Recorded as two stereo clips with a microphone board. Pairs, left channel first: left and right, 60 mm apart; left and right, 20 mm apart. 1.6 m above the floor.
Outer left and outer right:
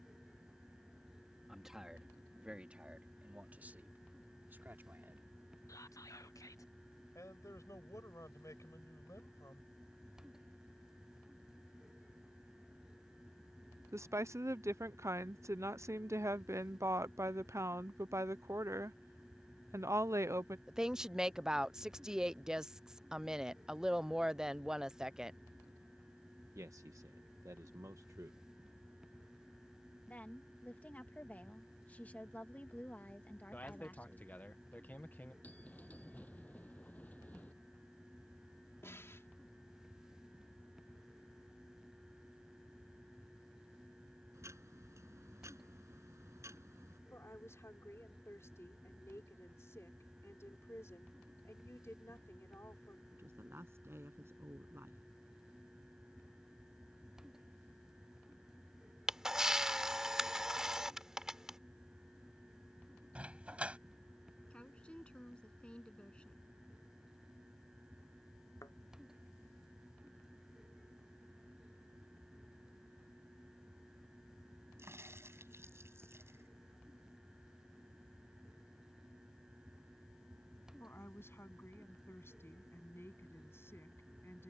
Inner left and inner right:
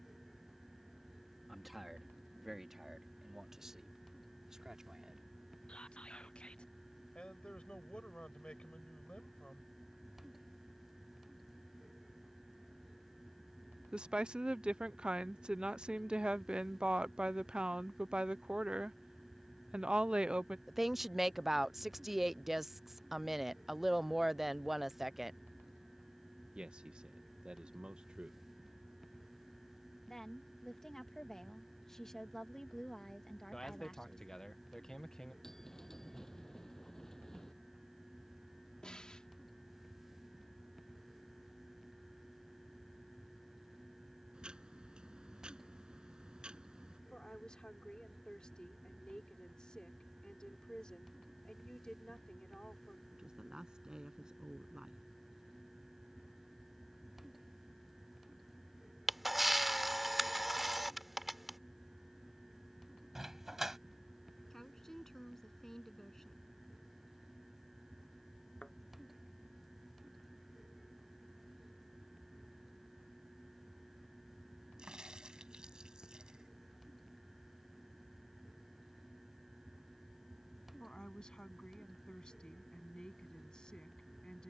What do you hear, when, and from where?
1.5 s a man speaking: 5° right (ahead or behind); by 5.3 s 35° right (ahead or behind)
5.7 s whispering: 65° left (ahead or behind)
7.2 s a man speaking: 60° left (ahead or behind)
13.9 s a woman speaking: 50° right (ahead or behind)
20.7 s a woman speaking: 10° right (ahead or behind)
26.6 s a man speaking: 65° right (ahead or behind)
30.1 s a woman speaking: 25° left (ahead or behind)
33.5 s a man speaking: 30° left (ahead or behind)
35.4 s a bell: 25° left (ahead or behind)
38.8 s a snare drum: 45° left (ahead or behind)
44.3 s ticking: 55° right (ahead or behind)
47.1 s a woman speaking: 50° left (ahead or behind)
53.1 s a woman speaking: 45° right (ahead or behind)
59.1 s a camera shutter: 10° right (ahead or behind)
63.1 s a dog barking: 20° right (ahead or behind)
64.5 s a woman speaking: 20° left (ahead or behind)
68.6 s a thud: 70° left (ahead or behind)
74.8 s a crack: 45° right (ahead or behind)
80.8 s a woman speaking: 40° left (ahead or behind)